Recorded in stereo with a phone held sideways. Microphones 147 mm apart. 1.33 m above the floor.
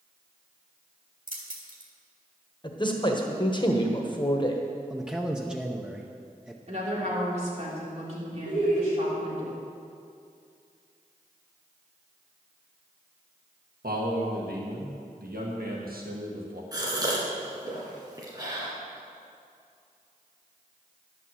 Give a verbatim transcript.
At this place will continue about four days. On the calendars of January. Another hour was spent in looking in at the shop window. Following the demon, the young man ascended a flight.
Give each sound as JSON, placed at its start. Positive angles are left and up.
{"t": 1.3, "sound": "keys jangling", "side_deg": -65, "distance_m": 2.5}
{"t": 2.6, "sound": "a man speaking", "side_deg": 30, "distance_m": 1.3}
{"t": 4.9, "sound": "a man speaking", "side_deg": -5, "distance_m": 0.7}
{"t": 6.7, "sound": "a woman speaking", "side_deg": -50, "distance_m": 4.0}
{"t": 8.4, "sound": "laughter", "side_deg": -55, "distance_m": 1.8}
{"t": 13.8, "sound": "a man speaking", "side_deg": -85, "distance_m": 1.7}
{"t": 16.7, "sound": "a gasp", "side_deg": -25, "distance_m": 3.0}